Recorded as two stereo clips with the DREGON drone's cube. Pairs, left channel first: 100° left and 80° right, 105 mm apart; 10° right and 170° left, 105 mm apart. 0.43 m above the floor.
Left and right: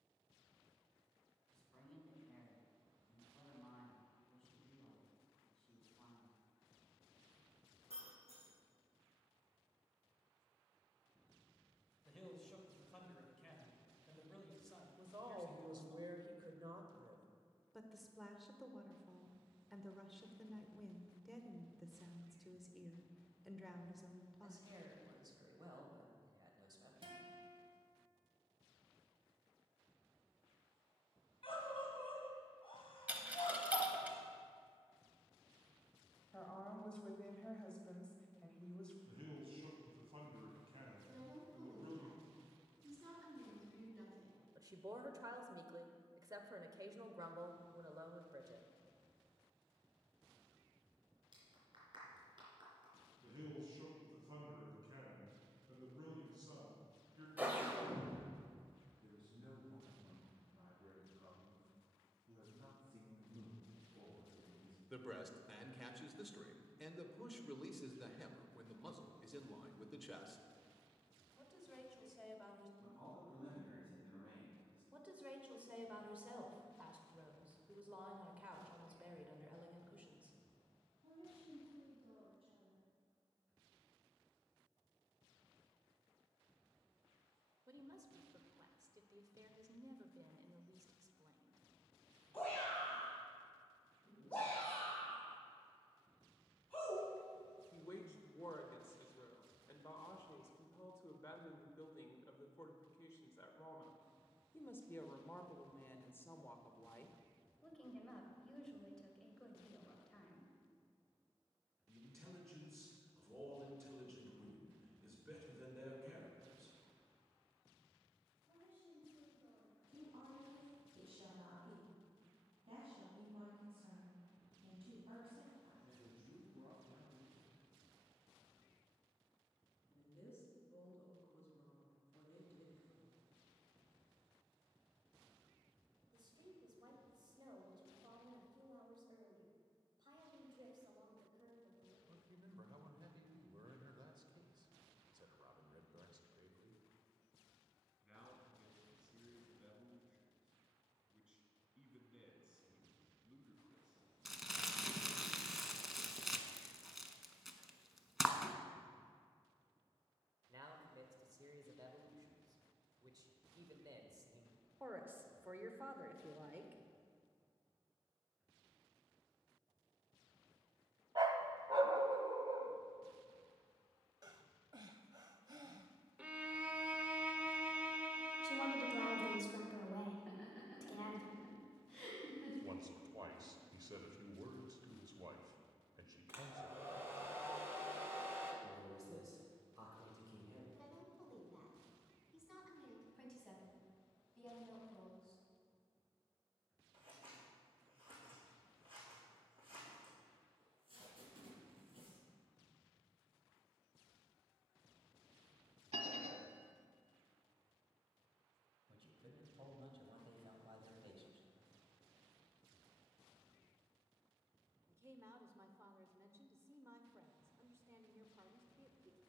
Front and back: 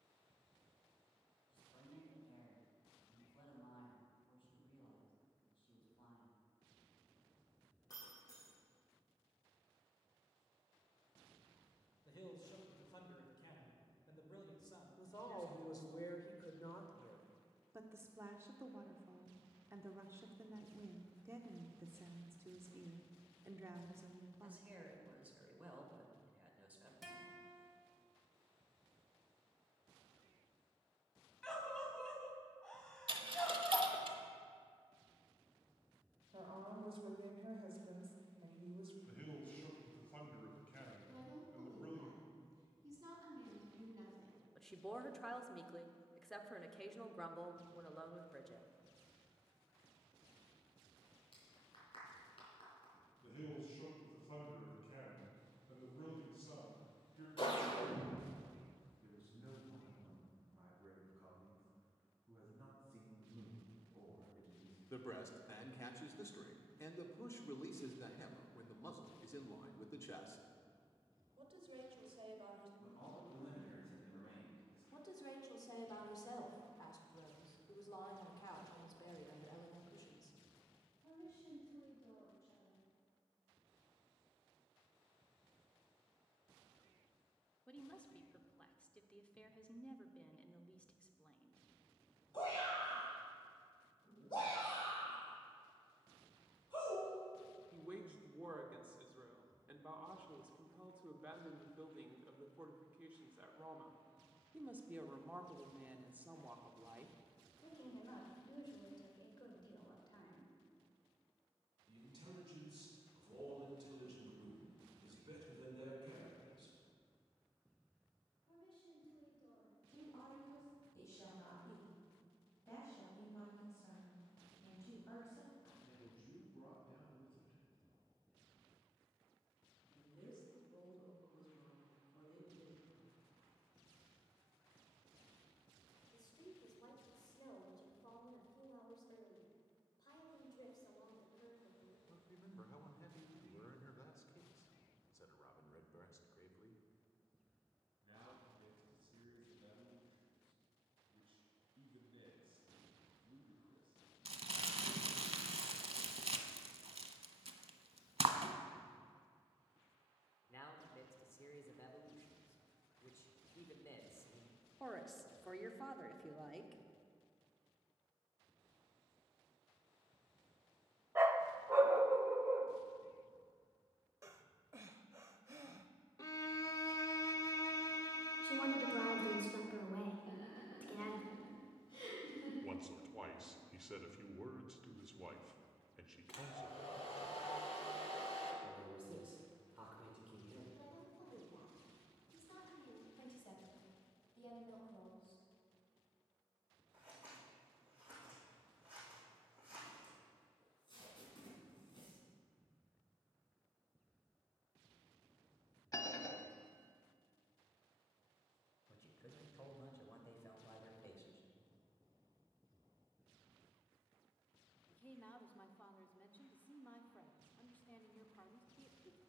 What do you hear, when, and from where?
1.5 s a man speaking: 15° left, 3 m
7.9 s breaking glass: 70° right, 5 m
12.1 s a man speaking: 15° left, 1.9 m
15.0 s a woman speaking: 55° right, 1.2 m
17.7 s a woman speaking: 170° right, 0.7 m
24.4 s a man speaking: 115° right, 1.8 m
27.0 s a guitar: 100° right, 1.9 m
31.4 s a scream: 65° left, 2.5 m
33.1 s a dropped coin: 155° right, 1.0 m
36.3 s a woman speaking: 175° left, 1.8 m
39.0 s a man speaking: 85° right, 2.5 m
41.1 s a woman speaking: 135° right, 4 m
44.5 s a woman speaking: 95° right, 0.9 m
51.3 s a clap: 40° right, 3.5 m
53.2 s a man speaking: 30° right, 5 m
57.4 s a whoosh: 10° right, 1.5 m
59.0 s a man speaking: 110° right, 3.5 m
64.9 s a man speaking: 10° left, 1.0 m
71.4 s a woman speaking: 170° right, 1.9 m
72.8 s a man speaking: 5° right, 4 m
74.9 s a woman speaking: 15° right, 1.5 m
81.0 s a woman speaking: 70° right, 2.5 m
87.7 s a woman speaking: 80° right, 0.9 m
92.3 s a shout: 25° left, 2.5 m
97.7 s a woman speaking: 110° left, 0.8 m
104.5 s a woman speaking: 120° left, 0.8 m
107.6 s a woman speaking: 20° left, 1.9 m
111.9 s a man speaking: 145° right, 4 m
118.5 s a woman speaking: 15° right, 2 m
119.9 s a woman speaking: 70° right, 3 m
125.8 s a man speaking: 40° right, 4 m
129.9 s a woman speaking: 35° left, 3.5 m
136.1 s a woman speaking: 50° right, 2 m
142.1 s a man speaking: 60° right, 1.1 m
148.0 s a man speaking: 160° right, 3.5 m
154.2 s crumpling: 170° right, 0.8 m
160.5 s a man speaking: 60° right, 1.2 m
164.8 s a woman speaking: 95° right, 0.9 m
171.2 s a dog barking: 120° right, 0.7 m
174.2 s breathing: 125° right, 0.6 m
176.2 s a violin: 15° right, 0.5 m
178.4 s a woman speaking: 60° left, 2 m
180.3 s laughter: 15° left, 2 m
182.6 s a man speaking: 105° right, 1.2 m
186.3 s a hair dryer: 15° right, 1.7 m
188.6 s a man speaking: 115° right, 1.9 m
190.7 s a woman speaking: 5° left, 3 m
193.1 s a woman speaking: 15° left, 3 m
196.9 s scissors: 115° right, 4.5 m
200.6 s tape being pulled: 55° right, 4 m
205.9 s a bell: 70° right, 0.7 m
208.9 s a man speaking: 70° right, 1.8 m
214.9 s a woman speaking: 65° right, 0.8 m